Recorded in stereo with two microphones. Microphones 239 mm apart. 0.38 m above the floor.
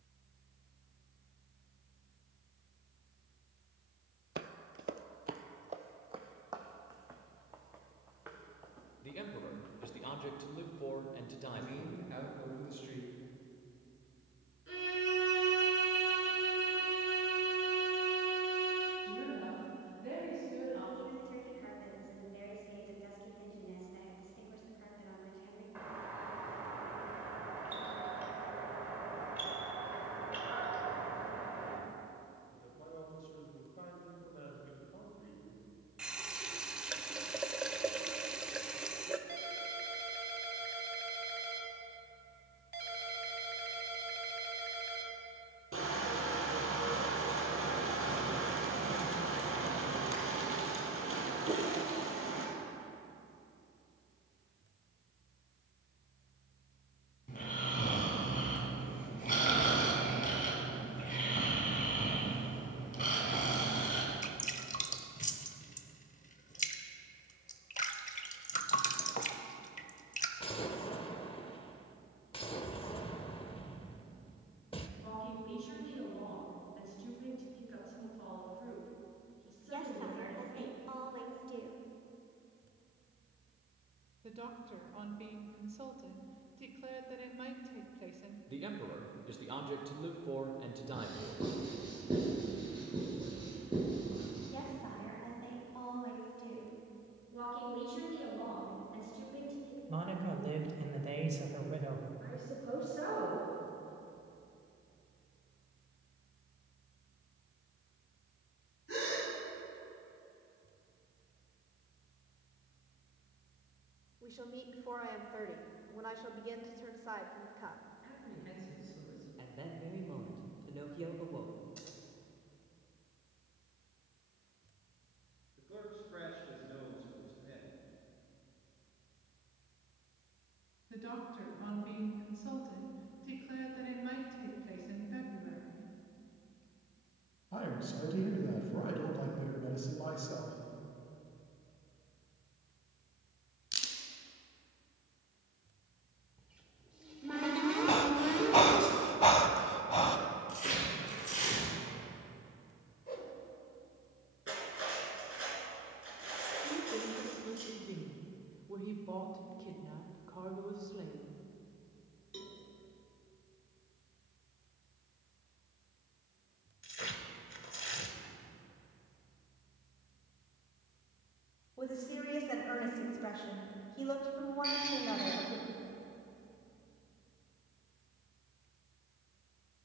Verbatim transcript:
The emperor is the object to live for and to die for. Leaned out over the street. Luna, very soon. Even Turkey Carpet is in the very stage of dusky dinginess that have distinguished the carpet on which Henry The flight officers were quietly pronouncing concrete rule. Walking leisurely along and stooping to pick up some fallen fruit. He Yes, certainly sire, as they always do. The doctor, on being consulted, declared that it might take place in. The emperor is the object to live for and to die for. Yes, sire, as they always do. Walking leisurely along and stooping to pick. Monica lived in the days of her widow. I suppose so. We shall meet before I am thirty, when I shall begin to turn aside from the cup. Apprehensive source. At that very moment, Pinocchio awoke. The clerk scratched his nose with his pen. The doctor, on being consulted, declared that it might take place in February. I am sorry to hear that, for I don't like bitter medicine myself. He built a swift dinghy, where he bought and kidnapped a cargo of slaves. With a serious and earnest expression, he looked from one to another of the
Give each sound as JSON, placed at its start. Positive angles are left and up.
{"t": 4.3, "sound": "footsteps", "side_deg": -50, "distance_m": 0.6}
{"t": 9.0, "sound": "a man speaking", "side_deg": 35, "distance_m": 1.0}
{"t": 11.5, "sound": "a man speaking", "side_deg": -40, "distance_m": 2.0}
{"t": 14.7, "sound": "a violin", "side_deg": 60, "distance_m": 4.5}
{"t": 19.0, "sound": "a woman speaking", "side_deg": -45, "distance_m": 2.5}
{"t": 20.9, "sound": "a woman speaking", "side_deg": 60, "distance_m": 2.0}
{"t": 25.8, "sound": "a doorbell", "side_deg": -10, "distance_m": 1.9}
{"t": 32.5, "sound": "a man speaking", "side_deg": 35, "distance_m": 2.0}
{"t": 36.0, "sound": "a running tap", "side_deg": -5, "distance_m": 0.6}
{"t": 39.3, "sound": "a ringtone", "side_deg": -45, "distance_m": 1.5}
{"t": 45.7, "sound": "crushing", "side_deg": -65, "distance_m": 2.0}
{"t": 51.5, "sound": "a whoosh", "side_deg": -30, "distance_m": 1.2}
{"t": 57.3, "sound": "snoring", "side_deg": 35, "distance_m": 2.0}
{"t": 64.2, "sound": "dripping", "side_deg": 30, "distance_m": 0.6}
{"t": 70.4, "sound": "an explosion", "side_deg": 20, "distance_m": 0.6}
{"t": 75.0, "sound": "a woman speaking", "side_deg": -70, "distance_m": 5.0}
{"t": 79.7, "sound": "a woman speaking", "side_deg": -20, "distance_m": 1.1}
{"t": 84.2, "sound": "a woman speaking", "side_deg": -25, "distance_m": 0.9}
{"t": 88.5, "sound": "a man speaking", "side_deg": -25, "distance_m": 0.8}
{"t": 90.9, "sound": "writing", "side_deg": -20, "distance_m": 4.5}
{"t": 94.5, "sound": "a woman speaking", "side_deg": 20, "distance_m": 2.0}
{"t": 97.3, "sound": "a woman speaking", "side_deg": -60, "distance_m": 5.0}
{"t": 99.9, "sound": "a man speaking", "side_deg": -30, "distance_m": 1.4}
{"t": 102.2, "sound": "a woman speaking", "side_deg": -45, "distance_m": 4.0}
{"t": 108.9, "sound": "a gasp", "side_deg": 65, "distance_m": 3.5}
{"t": 114.2, "sound": "a woman speaking", "side_deg": -15, "distance_m": 0.9}
{"t": 118.0, "sound": "a man speaking", "side_deg": -55, "distance_m": 4.5}
{"t": 119.4, "sound": "a man speaking", "side_deg": -20, "distance_m": 1.2}
{"t": 121.8, "sound": "scissors", "side_deg": 5, "distance_m": 1.7}
{"t": 125.6, "sound": "a man speaking", "side_deg": -65, "distance_m": 4.5}
{"t": 130.9, "sound": "a woman speaking", "side_deg": -60, "distance_m": 2.5}
{"t": 137.5, "sound": "a man speaking", "side_deg": 25, "distance_m": 1.8}
{"t": 143.7, "sound": "a crack", "side_deg": 55, "distance_m": 1.2}
{"t": 146.4, "sound": "a cupboard door", "side_deg": -5, "distance_m": 1.4}
{"t": 147.9, "sound": "breathing", "side_deg": 25, "distance_m": 0.7}
{"t": 150.5, "sound": "tearing paper", "side_deg": 35, "distance_m": 3.0}
{"t": 153.1, "sound": "a whoosh", "side_deg": 35, "distance_m": 1.2}
{"t": 154.5, "sound": "cutlery clinking", "side_deg": -70, "distance_m": 3.5}
{"t": 156.6, "sound": "a woman speaking", "side_deg": -15, "distance_m": 1.2}
{"t": 162.3, "sound": "a cowbell", "side_deg": 30, "distance_m": 1.2}
{"t": 166.8, "sound": "tearing paper", "side_deg": 55, "distance_m": 0.8}
{"t": 171.8, "sound": "a woman speaking", "side_deg": 15, "distance_m": 1.8}
{"t": 174.6, "sound": "a squeak", "side_deg": 40, "distance_m": 3.0}